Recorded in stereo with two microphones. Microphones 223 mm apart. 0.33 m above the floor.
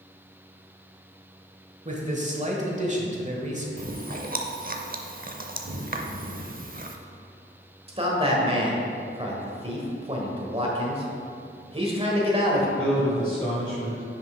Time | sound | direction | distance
1.9 | a man speaking | 35° right (ahead or behind) | 1.0 m
3.8 | chewing | 40° right (ahead or behind) | 0.6 m
7.9 | a man speaking | 25° right (ahead or behind) | 1.3 m
12.8 | a man speaking | 20° left (ahead or behind) | 1.9 m